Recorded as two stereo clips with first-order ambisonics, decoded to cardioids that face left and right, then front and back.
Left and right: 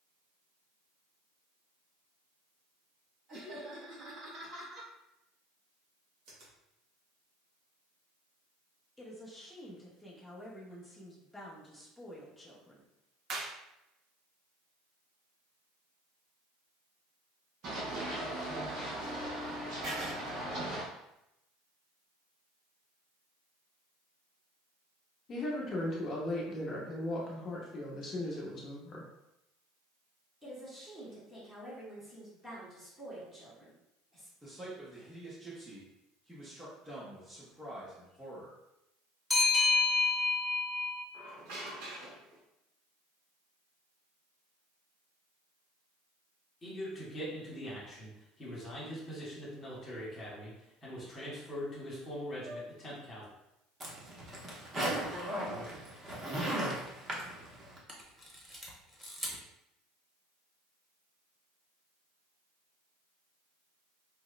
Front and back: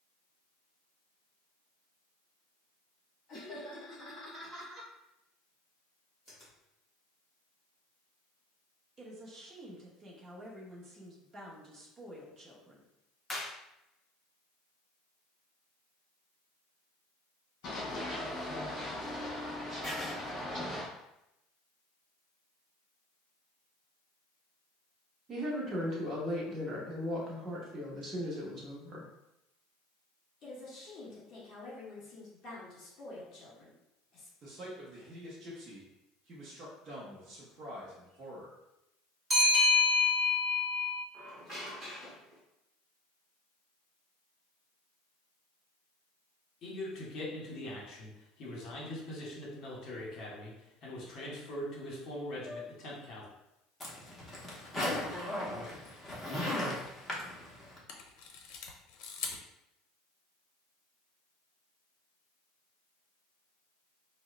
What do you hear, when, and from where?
3.3 s laughter: 50° right, 1.6 m; by 4.9 s 135° right, 1.4 m
6.3 s a finger snap: 90° right, 2.0 m
9.0 s a woman speaking: 170° left, 0.7 m
13.3 s a clap: 80° right, 0.5 m
17.6 s running footsteps: 45° right, 1.3 m; by 20.8 s 90° right, 2.5 m
19.8 s writing: 110° right, 1.0 m
25.3 s a woman speaking: 135° left, 0.8 m
30.4 s a woman speaking: 5° right, 1.2 m
34.4 s a man speaking: 165° right, 0.7 m
39.3 s a bell: 165° left, 1.2 m
41.1 s a squeak: 105° right, 1.2 m
46.6 s a man speaking: 25° left, 1.0 m
52.4 s a flute: 125° right, 1.2 m
53.8 s a zipper: 70° right, 0.7 m
57.9 s a camera shutter: 5° right, 0.6 m